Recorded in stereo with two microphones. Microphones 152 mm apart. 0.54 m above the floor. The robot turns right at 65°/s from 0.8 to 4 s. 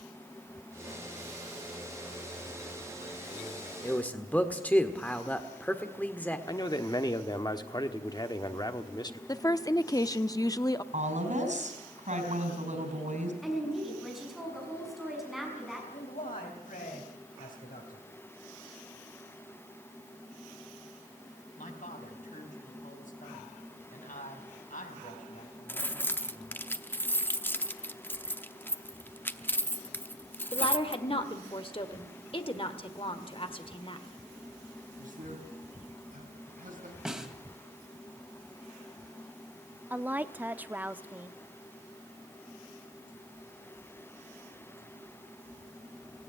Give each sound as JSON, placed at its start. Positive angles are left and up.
{"t": 3.8, "sound": "a man speaking", "side_deg": 20, "distance_m": 1.4}
{"t": 6.5, "sound": "a man speaking", "side_deg": 25, "distance_m": 1.2}
{"t": 9.3, "sound": "a woman speaking", "side_deg": 25, "distance_m": 0.7}
{"t": 10.9, "sound": "a woman speaking", "side_deg": -55, "distance_m": 4.0}
{"t": 13.4, "sound": "a woman speaking", "side_deg": 0, "distance_m": 6.0}
{"t": 15.9, "sound": "a man speaking", "side_deg": 70, "distance_m": 3.5}
{"t": 21.6, "sound": "a man speaking", "side_deg": 60, "distance_m": 3.5}
{"t": 25.7, "sound": "keys jangling", "side_deg": 15, "distance_m": 0.7}
{"t": 30.5, "sound": "a woman speaking", "side_deg": 40, "distance_m": 1.5}
{"t": 35.0, "sound": "a man speaking", "side_deg": -65, "distance_m": 3.5}
{"t": 37.0, "sound": "a snare drum", "side_deg": -5, "distance_m": 1.6}
{"t": 39.9, "sound": "a woman speaking", "side_deg": -15, "distance_m": 0.6}